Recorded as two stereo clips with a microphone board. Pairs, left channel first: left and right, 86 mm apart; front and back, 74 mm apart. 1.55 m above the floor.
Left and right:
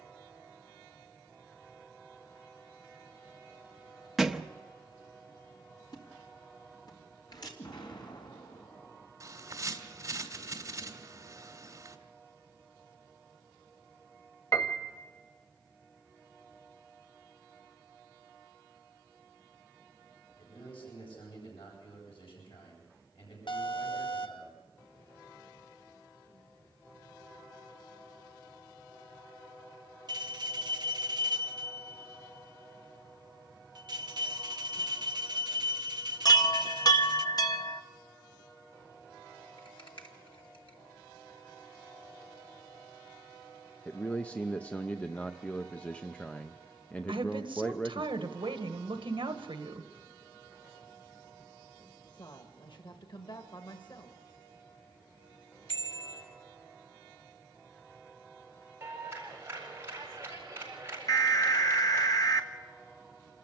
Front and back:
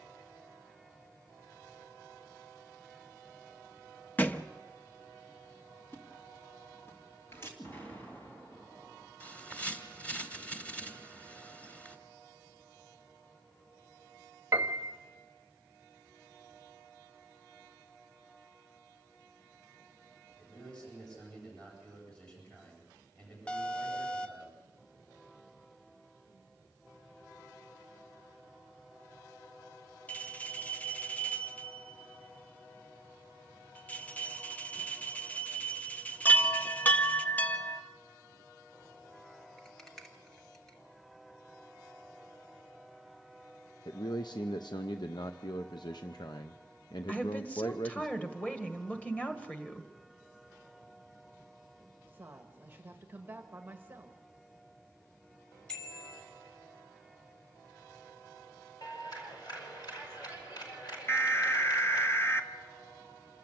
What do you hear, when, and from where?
4.2 s a thud: 5° right, 0.8 m
5.9 s a splash: 55° left, 3 m
7.6 s an explosion: 65° left, 4 m
9.2 s a bird: 60° right, 1.7 m
14.5 s a piano: 130° left, 1.2 m
20.4 s a man speaking: 75° left, 8.5 m
23.5 s an alarm: 75° left, 1.0 m
30.1 s a bell: 65° right, 0.8 m
36.2 s a chime: 65° left, 0.8 m
39.6 s a rattle: 85° left, 2 m
43.9 s a man speaking: 15° left, 0.7 m
47.1 s a woman speaking: 70° right, 1.8 m
52.1 s a woman speaking: 120° left, 1.5 m
55.7 s a bicycle bell: 80° left, 6 m
58.8 s a clap: 25° right, 7.5 m
61.1 s an alarm: 50° left, 1.0 m